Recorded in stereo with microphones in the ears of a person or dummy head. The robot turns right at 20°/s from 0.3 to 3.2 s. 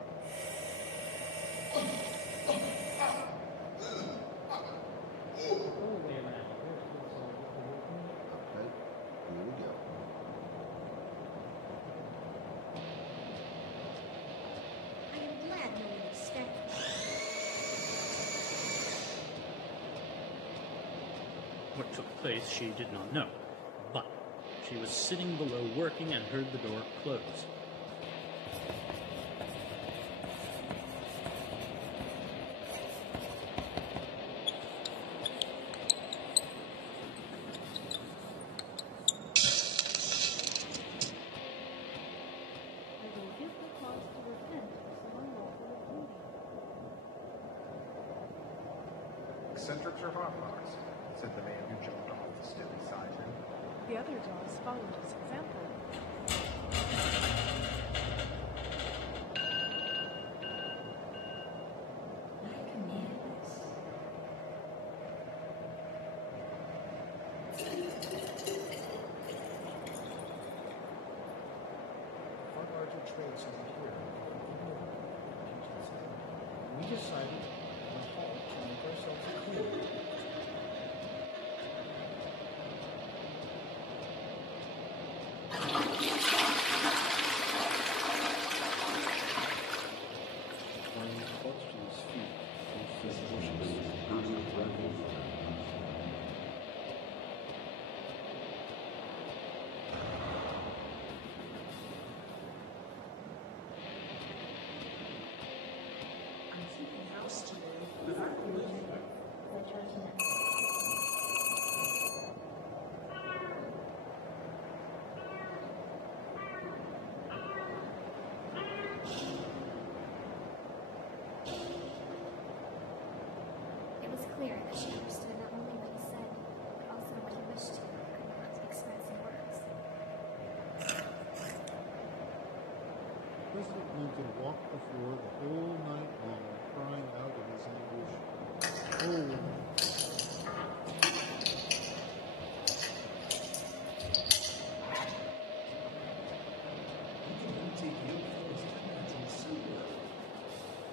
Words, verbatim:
What took place she did not know, but she was sitting below working and heard the door close. Eccentrics or hot rocks? Said the man who jumped off the step beside him. The other dogs followed his example. Far larger traits over here. We decided on halt to make ourselves clear. It was clear that she understood not only what he said, but also what he wished to, but could not express in words. President Lincoln walked the floor the whole night long, crying out in his anguish, "Oh,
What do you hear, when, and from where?
1.7 s a shout: 75° left (ahead or behind), 7.5 m; by 5.5 s 80° left, 7.5 m
5.7 s a man speaking: 50° left (ahead or behind), 1.7 m
8.3 s a man speaking: 75° right (ahead or behind), 0.9 m
15.1 s a woman speaking: 50° right (ahead or behind), 2.0 m
16.7 s a blender: 85° right, 7.5 m
21.8 s a man speaking: 10° right (ahead or behind), 0.7 m
28.5 s writing: 15° right (ahead or behind), 1.6 m
34.5 s a squeak: 55° left (ahead or behind), 0.7 m
39.4 s a hiss: 20° right (ahead or behind), 0.6 m
43.0 s a woman speaking: 30° left (ahead or behind), 0.9 m
49.5 s a man speaking: 15° left (ahead or behind), 2 m
53.9 s a woman speaking: 5° right (ahead or behind), 0.6 m
55.8 s a rattle: 40° left (ahead or behind), 1.3 m
59.4 s an alarm: centre (ahead or behind), 8 m
62.4 s a woman speaking: 5° left (ahead or behind), 7 m
67.5 s a splash: 45° left (ahead or behind), 4 m
72.4 s a man speaking: 40° left (ahead or behind), 1.8 m
79.2 s laughter: 80° right, 7 m
85.5 s a toilet flushing: centre (ahead or behind), 1.7 m
90.9 s a man speaking: 35° left (ahead or behind), 2.0 m
93.0 s a man speaking: 65° left (ahead or behind), 6.5 m
99.9 s an explosion: 70° right (ahead or behind), 3 m
106.5 s a woman speaking: 75° right (ahead or behind), 4 m
108.0 s a woman speaking: 25° left (ahead or behind), 7 m
110.2 s a phone ringing: 15° left (ahead or behind), 0.6 m
113.0 s a cat meowing: 70° left (ahead or behind), 8.5 m
119.0 s a rattle: 30° right (ahead or behind), 3 m
124.0 s a woman speaking: 10° right (ahead or behind), 2.5 m
130.8 s chewing: 40° right (ahead or behind), 0.7 m
133.5 s a man speaking: 25° right (ahead or behind), 0.6 m
138.6 s crushing: 60° left (ahead or behind), 6 m
144.8 s a zipper: 15° left (ahead or behind), 4.5 m
147.2 s a man speaking: 65° right (ahead or behind), 3.5 m